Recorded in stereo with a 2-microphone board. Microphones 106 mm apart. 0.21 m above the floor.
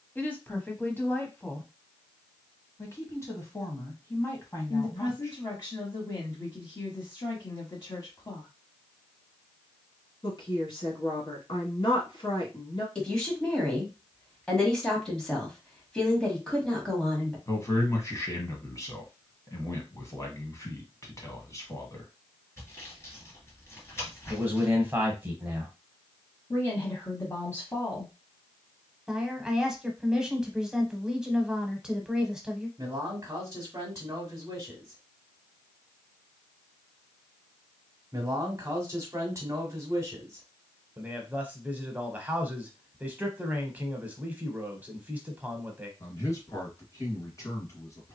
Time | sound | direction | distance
0.1 | a woman speaking | 15° left (ahead or behind) | 1.0 m
2.8 | a woman speaking | 30° left (ahead or behind) | 1.7 m
4.7 | a woman speaking | 35° left (ahead or behind) | 1.3 m
10.2 | a woman speaking | 45° left (ahead or behind) | 2 m
12.9 | a woman speaking | 10° left (ahead or behind) | 1.6 m
17.5 | a man speaking | 30° left (ahead or behind) | 1.5 m
22.6 | sawing | 25° left (ahead or behind) | 2 m
24.3 | a man speaking | 20° right (ahead or behind) | 1.2 m
26.5 | a woman speaking | 25° left (ahead or behind) | 1.1 m
29.1 | a woman speaking | 5° right (ahead or behind) | 1.0 m
32.8 | a man speaking | 30° right (ahead or behind) | 1.5 m
38.1 | a man speaking | 30° right (ahead or behind) | 1.6 m
41.0 | a man speaking | 15° right (ahead or behind) | 1.1 m
46.0 | a man speaking | 30° left (ahead or behind) | 2 m